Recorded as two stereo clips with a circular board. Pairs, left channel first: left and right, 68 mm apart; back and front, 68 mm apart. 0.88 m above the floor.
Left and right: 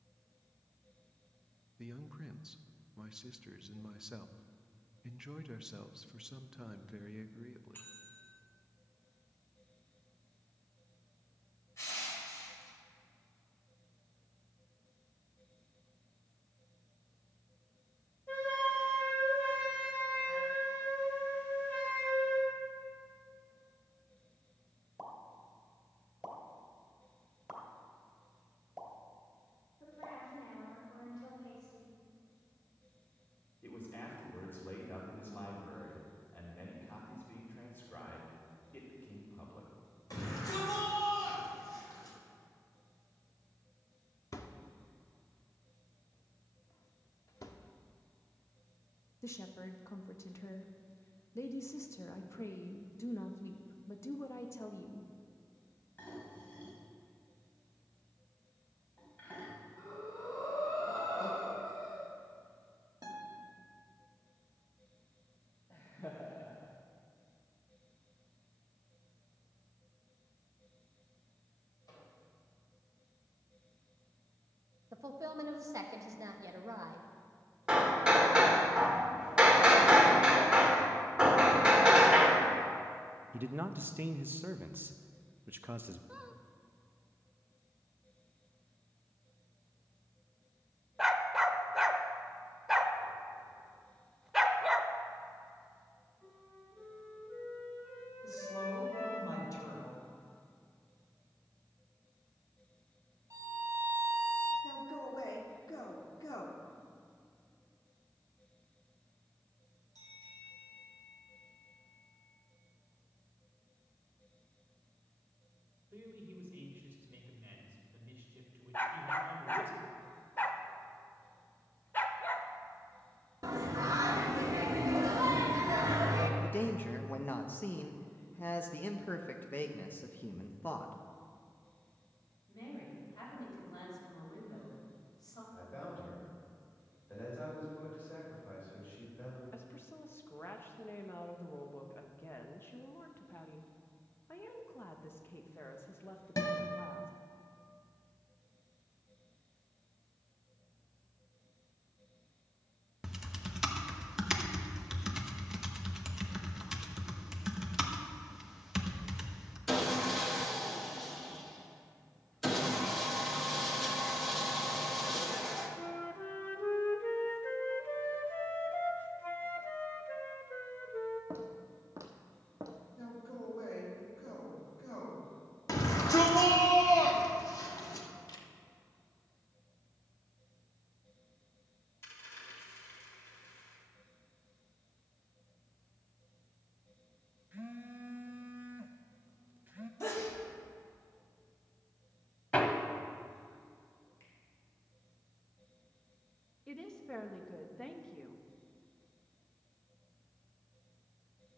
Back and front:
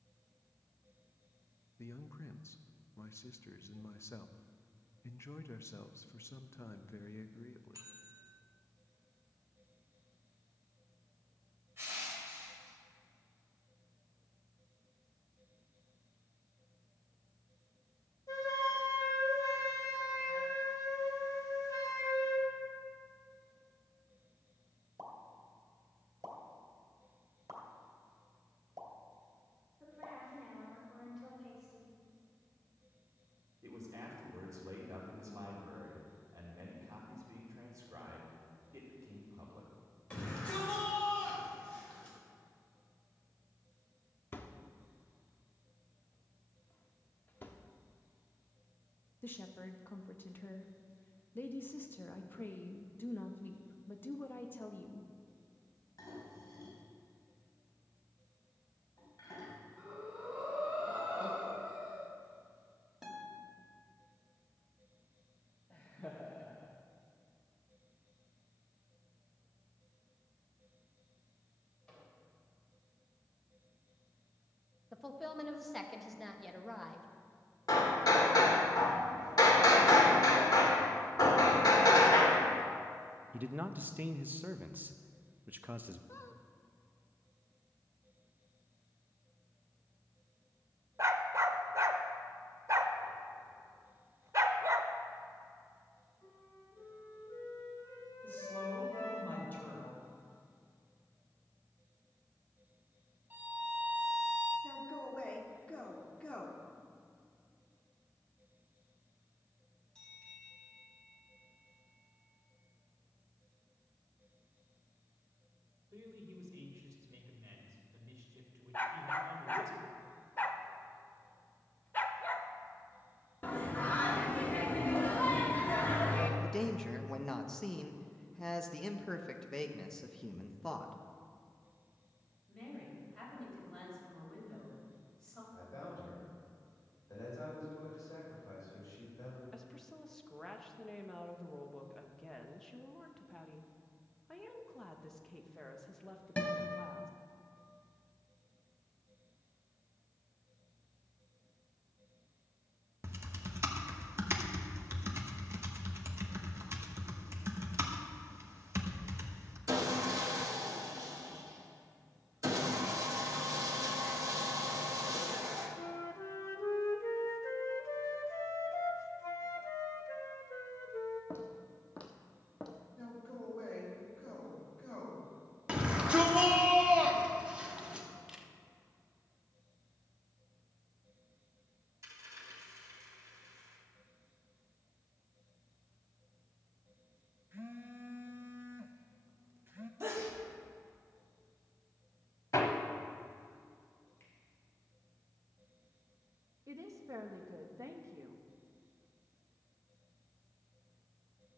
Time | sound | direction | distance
1.8 | a man speaking | 170° right | 0.5 m
7.7 | a bell | 30° left | 0.8 m
11.8 | crushing | 50° left | 2.5 m
18.3 | a flute | 155° left | 2.5 m
25.0 | a pop | 10° right | 2 m
29.8 | a woman speaking | 90° left | 4 m
33.6 | a man speaking | 30° left | 2.5 m
40.1 | a shout | 110° left | 5 m
44.3 | a thud | 120° left | 0.7 m
49.2 | a woman speaking | 125° left | 0.8 m
56.0 | dishes clattering | 150° left | 3.5 m
59.8 | breathing | 70° left | 3.5 m
63.0 | a guitar | 85° right | 1.8 m
65.7 | laughter | 125° left | 0.9 m
71.9 | a microwave | 105° left | 3.5 m
74.9 | a woman speaking | 90° right | 0.9 m
77.7 | hammering | 165° right | 1.4 m
83.3 | a man speaking | 50° right | 0.5 m
86.1 | a squeak | 160° right | 0.6 m
91.0 | a dog barking | 10° right | 0.7 m
96.2 | a flute | 155° left | 3.5 m
98.2 | a woman speaking | 120° left | 3.5 m
103.3 | a violin | 60° right | 2.5 m
104.6 | a man speaking | 110° left | 1.9 m
110.0 | a bell | 105° left | 4 m
115.9 | a man speaking | 35° right | 2 m
118.7 | a dog barking | 135° left | 0.7 m
123.4 | singing | 120° right | 1.1 m
126.4 | a man speaking | 105° left | 0.8 m
132.5 | a woman speaking | 105° left | 4.5 m
135.5 | a man speaking | 150° left | 4.5 m
139.5 | a woman speaking | 100° left | 1.0 m
146.4 | a guitar | 110° left | 1.6 m
153.0 | typing on a keyboard | 10° right | 0.9 m
159.7 | sawing | 5° left | 1.4 m
165.8 | a flute | 145° left | 0.8 m
171.3 | footsteps | 140° right | 1.5 m
173.0 | a man speaking | 110° left | 5 m
175.7 | a shout | 70° left | 2 m
178.3 | a camera shutter | 80° left | 1.0 m
182.0 | a dropped coin | 40° left | 3.5 m
187.5 | a phone buzzing | 40° right | 0.7 m
190.0 | a sneeze | 45° left | 2 m
192.5 | hammering | 155° left | 1.2 m
194.2 | a finger snap | 130° left | 3 m
196.7 | a woman speaking | 15° left | 0.9 m